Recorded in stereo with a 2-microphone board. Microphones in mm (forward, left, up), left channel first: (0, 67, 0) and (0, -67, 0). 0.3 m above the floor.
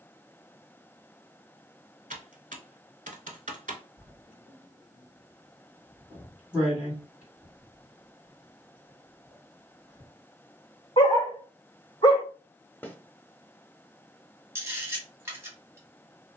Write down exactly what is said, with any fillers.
Writing.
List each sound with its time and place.
2.1 s typing on a keyboard: 80° right, 0.7 m
4.0 s writing: 10° right (ahead or behind), 2 m
11.0 s a dog barking: 30° left (ahead or behind), 2.0 m
12.8 s a snare drum: 15° left (ahead or behind), 0.5 m
14.6 s a camera shutter: 20° right (ahead or behind), 1.5 m